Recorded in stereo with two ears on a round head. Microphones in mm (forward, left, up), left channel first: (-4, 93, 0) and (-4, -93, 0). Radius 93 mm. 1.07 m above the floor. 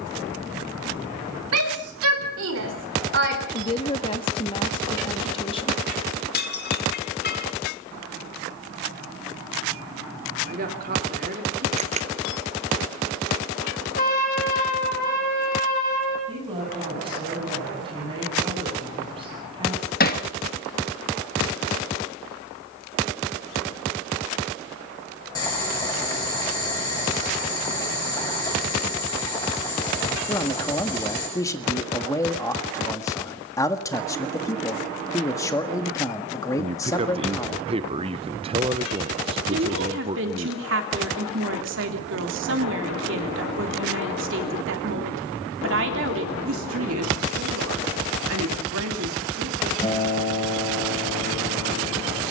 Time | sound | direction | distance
1.5 | a shout | 85° right | 4 m
3.5 | a woman speaking | 25° left (ahead or behind) | 1.3 m
6.3 | dishes clattering | 50° left (ahead or behind) | 1.8 m
10.5 | a woman speaking | 45° right (ahead or behind) | 3 m
11.8 | a camera shutter | 35° right (ahead or behind) | 1.0 m
13.9 | a trumpet | 45° left (ahead or behind) | 7.5 m
16.3 | a woman speaking | 25° right (ahead or behind) | 9.5 m
20.0 | hammering | 45° left (ahead or behind) | 1.1 m
25.4 | boiling | 20° left (ahead or behind) | 6.5 m
30.3 | a man speaking | 15° left (ahead or behind) | 1.6 m
36.6 | a man speaking | 25° right (ahead or behind) | 0.7 m
39.5 | a woman speaking | 65° right (ahead or behind) | 3 m
46.4 | a woman speaking | 75° right (ahead or behind) | 2.5 m
49.8 | a guitar | 25° left (ahead or behind) | 7 m